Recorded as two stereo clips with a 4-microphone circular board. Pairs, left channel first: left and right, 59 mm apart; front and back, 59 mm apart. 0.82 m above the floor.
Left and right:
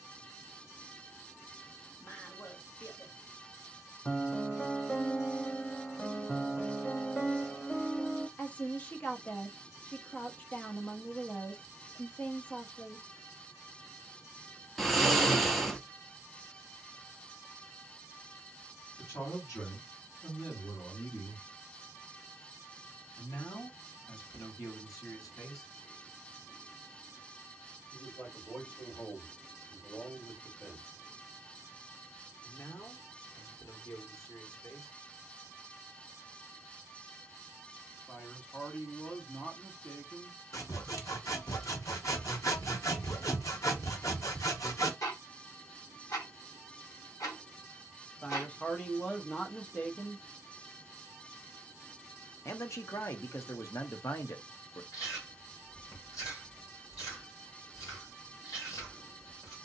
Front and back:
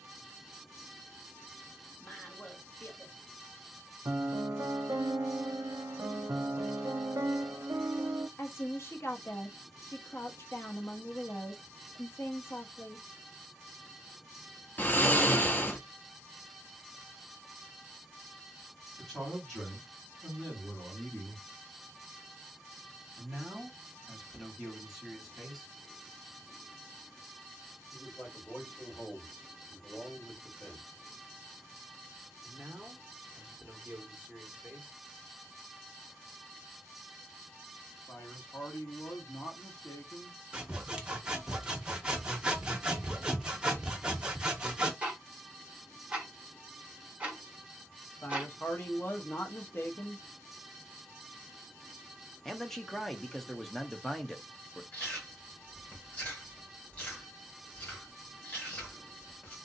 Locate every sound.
2.0 s a woman speaking: 55° left, 1.2 m
4.0 s a piano: 160° left, 0.6 m
8.4 s a woman speaking: 30° left, 0.8 m
14.8 s snoring: straight ahead, 0.7 m
19.0 s a man speaking: 85° left, 1.9 m
23.2 s a man speaking: 95° left, 1.7 m
27.9 s a man speaking: 55° left, 2.5 m
32.4 s a man speaking: 110° left, 1.3 m
38.1 s a man speaking: 30° left, 1.3 m
40.5 s sawing: 105° left, 0.8 m
45.0 s ticking: 110° left, 1.1 m
48.2 s a man speaking: 30° left, 0.7 m
52.5 s a man speaking: 80° left, 0.6 m
54.9 s chewing: 65° left, 2 m